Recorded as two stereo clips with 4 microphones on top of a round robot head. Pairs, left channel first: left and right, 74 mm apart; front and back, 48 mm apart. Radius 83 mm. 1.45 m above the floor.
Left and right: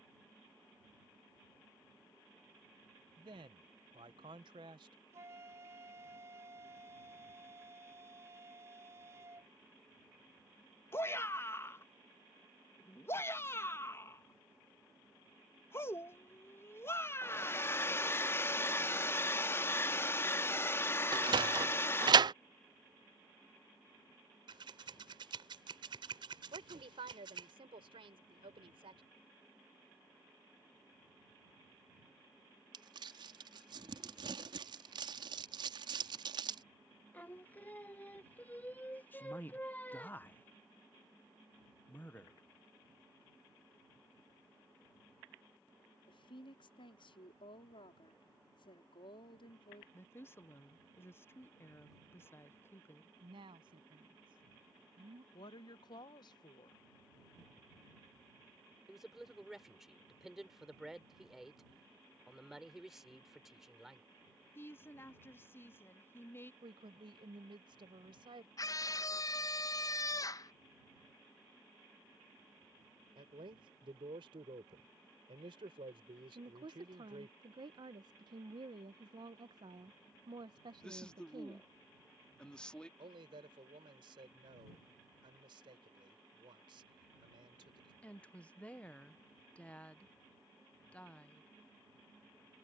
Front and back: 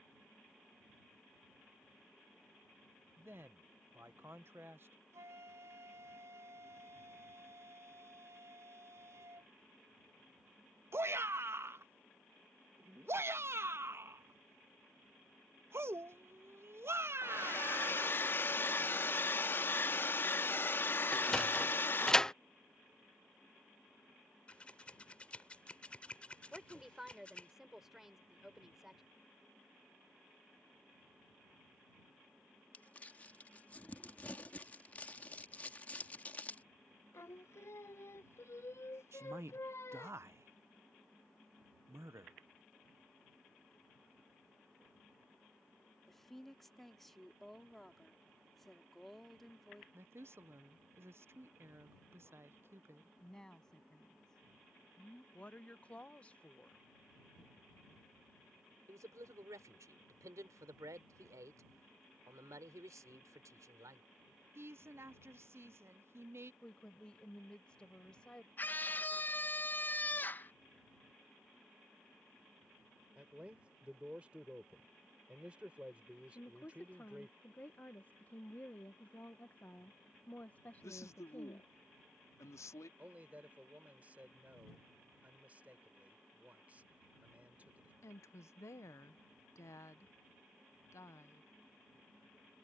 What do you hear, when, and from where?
3.2 s a man speaking: 125° right
5.1 s a flute: 150° right
10.9 s a shout: 150° left
17.2 s a hair dryer: 35° left
21.1 s a sliding door: 75° right
24.5 s scissors: 70° right
26.5 s a woman speaking: 95° right
32.7 s crumpling: 65° right
37.1 s singing: 20° left
39.1 s a man speaking: 160° left
46.1 s a woman speaking: 85° left
49.9 s a woman speaking: 150° left
53.2 s a woman speaking: 80° right
55.3 s a woman speaking: 65° left
58.9 s a man speaking: 175° right
64.5 s a woman speaking: 150° left
66.6 s a woman speaking: 75° right
68.6 s a scream: 50° left
73.2 s a man speaking: 110° right
76.3 s a woman speaking: 65° right
80.8 s a man speaking: 10° left
83.0 s a man speaking: 115° right
88.0 s a woman speaking: 15° left